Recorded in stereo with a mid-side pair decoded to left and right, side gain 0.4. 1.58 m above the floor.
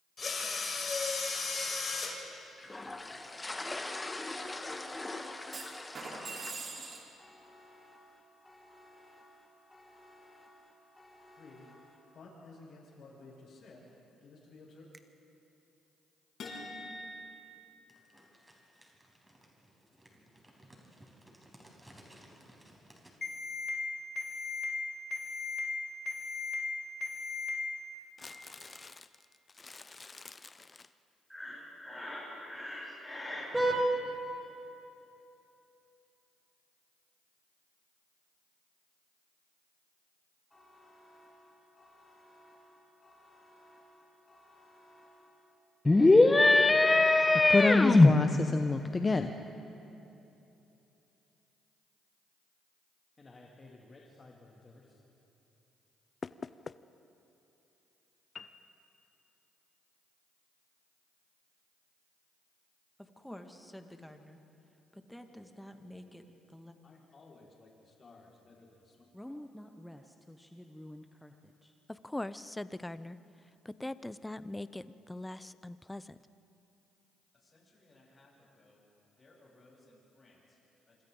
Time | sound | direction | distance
0.2 | a drill | 40° left | 4.5 m
2.6 | a toilet flushing | 15° left | 1.5 m
5.5 | a clunk | 50° right | 4 m
7.2 | a buzzer | 10° left | 3 m
11.4 | a man speaking | 55° left | 10 m
14.9 | a finger snap | 25° right | 1.1 m
16.4 | a guitar | 60° left | 6.5 m
17.9 | crumpling | 15° right | 4 m
23.2 | an alarm | 40° left | 6 m
28.2 | crumpling | 25° left | 0.7 m
31.3 | breathing | 5° left | 9 m
33.5 | a car horn | 10° right | 3.5 m
40.5 | a buzzer | 15° left | 8.5 m
45.9 | a scream | 20° left | 1.3 m
47.4 | a woman speaking | 25° left | 0.9 m
53.2 | a man speaking | 30° left | 2.5 m
56.2 | knocking | 40° left | 0.5 m
58.4 | a piano | 45° left | 1.1 m
63.0 | a woman speaking | straight ahead | 1.9 m
66.8 | a man speaking | 40° left | 5 m
69.1 | a woman speaking | 5° left | 1.0 m
71.9 | a woman speaking | 10° left | 0.6 m
77.3 | a man speaking | 30° left | 9.5 m